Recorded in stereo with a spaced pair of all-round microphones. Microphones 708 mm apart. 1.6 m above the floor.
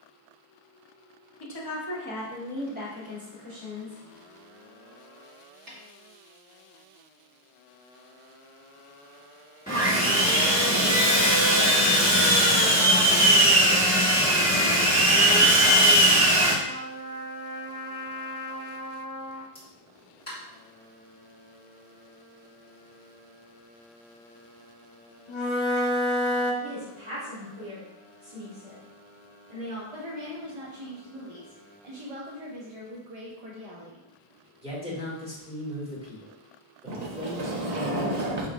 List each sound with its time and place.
1.4 s a woman speaking: 45° left (ahead or behind), 0.9 m; by 4.0 s 40° right (ahead or behind), 1.6 m
5.7 s a snare drum: 60° right (ahead or behind), 1.6 m
9.7 s sawing: 10° left (ahead or behind), 1.1 m
16.6 s a trumpet: 30° right (ahead or behind), 0.6 m
19.6 s a pop: 20° left (ahead or behind), 1.7 m
25.3 s a flute: 45° left (ahead or behind), 0.6 m
26.6 s a woman speaking: 45° right (ahead or behind), 1.6 m
29.9 s a woman speaking: 60° right (ahead or behind), 0.8 m
34.6 s a man speaking: 10° right (ahead or behind), 1.7 m
36.9 s a sliding door: 65° right (ahead or behind), 0.7 m